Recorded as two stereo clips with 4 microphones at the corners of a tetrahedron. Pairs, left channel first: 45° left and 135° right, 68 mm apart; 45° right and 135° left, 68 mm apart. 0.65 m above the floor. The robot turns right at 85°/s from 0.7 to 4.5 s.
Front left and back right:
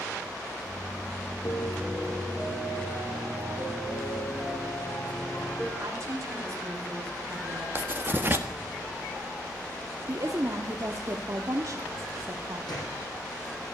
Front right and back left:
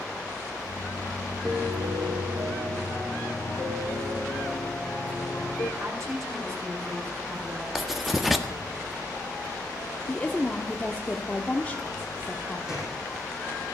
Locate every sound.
1.4 s a piano: 95° left, 3 m; by 5.7 s 5° right, 3 m
5.8 s a woman speaking: straight behind, 4.5 m
7.8 s writing: 140° right, 1.4 m
10.1 s a woman speaking: 115° right, 1.3 m
12.7 s a gunshot: 50° left, 6 m